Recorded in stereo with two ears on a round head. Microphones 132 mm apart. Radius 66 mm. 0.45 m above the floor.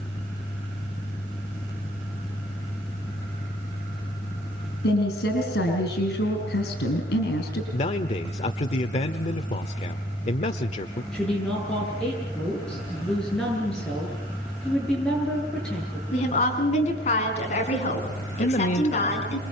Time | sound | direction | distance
4.8 | a woman speaking | 80° left | 4.5 m
7.7 | a man speaking | 45° left (ahead or behind) | 1.0 m
11.1 | a woman speaking | 5° left (ahead or behind) | 8 m
16.1 | a woman speaking | 45° left (ahead or behind) | 5 m
18.4 | a woman speaking | 55° left (ahead or behind) | 2 m